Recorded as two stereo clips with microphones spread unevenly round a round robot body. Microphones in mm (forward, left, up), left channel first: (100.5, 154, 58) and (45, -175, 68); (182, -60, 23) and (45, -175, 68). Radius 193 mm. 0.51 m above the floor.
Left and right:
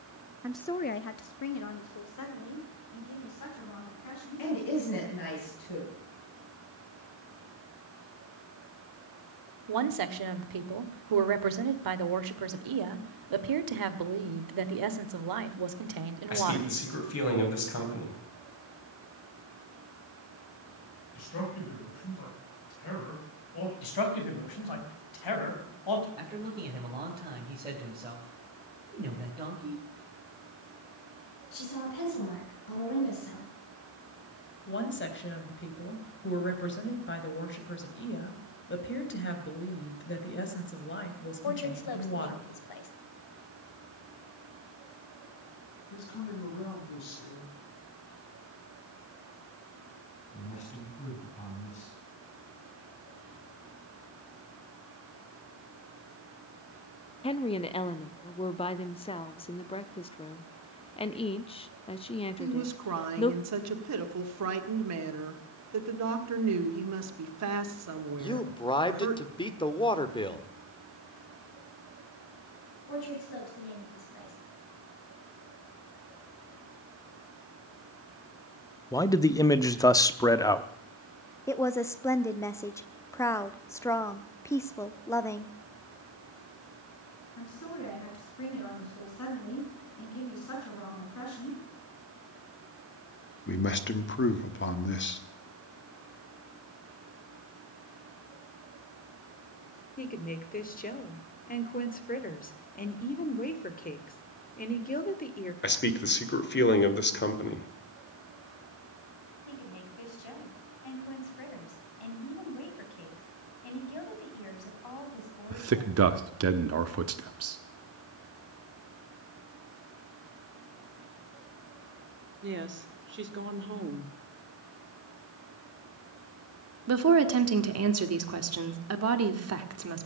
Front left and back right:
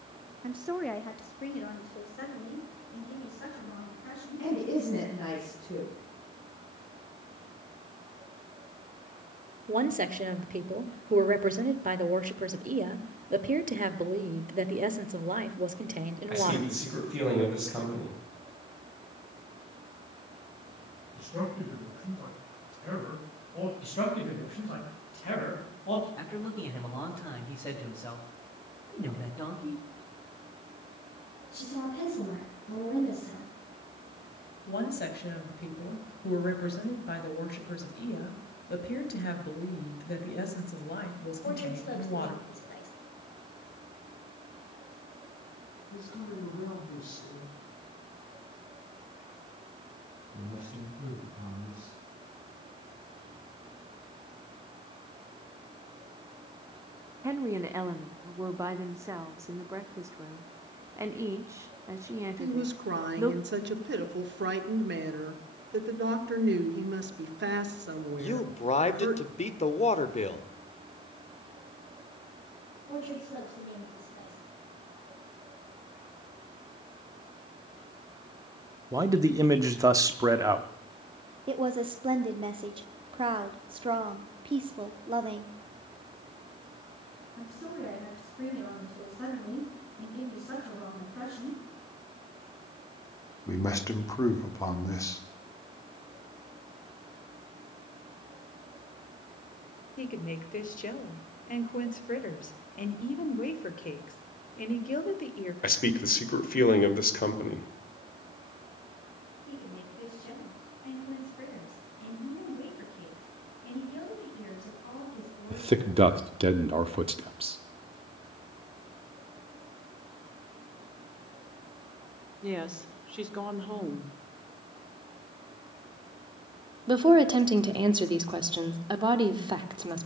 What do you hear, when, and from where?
0.4 s a woman speaking: 175° right, 0.8 m; by 4.5 s 50° left, 5 m
4.4 s a woman speaking: 115° left, 10 m
9.7 s a woman speaking: 90° right, 1.6 m
16.3 s a man speaking: 130° left, 4 m
21.1 s a man speaking: 135° left, 9.5 m
23.8 s a man speaking: 100° left, 4 m
26.2 s a man speaking: 25° right, 4.5 m
31.5 s a woman speaking: 85° left, 6 m
34.7 s a woman speaking: 25° left, 3.5 m
41.4 s a woman speaking: 75° left, 2.5 m
45.9 s a woman speaking: 100° left, 7.5 m
50.3 s a man speaking: 150° left, 5 m
57.2 s a woman speaking: 135° left, 0.7 m
62.4 s a woman speaking: 130° right, 1.8 m
68.2 s a man speaking: 5° left, 1.6 m
72.9 s a woman speaking: 105° left, 9 m
78.9 s a man speaking: 140° left, 0.7 m
81.5 s a woman speaking: 155° left, 0.8 m
87.4 s a woman speaking: 130° left, 8 m
93.5 s a man speaking: 70° left, 1.5 m
100.0 s a woman speaking: 20° left, 2 m
105.6 s a man speaking: 25° left, 2 m
109.5 s a woman speaking: 85° left, 4 m
115.5 s a man speaking: 75° right, 1.1 m
122.4 s a woman speaking: 50° right, 1.9 m
126.9 s a woman speaking: 70° right, 1.9 m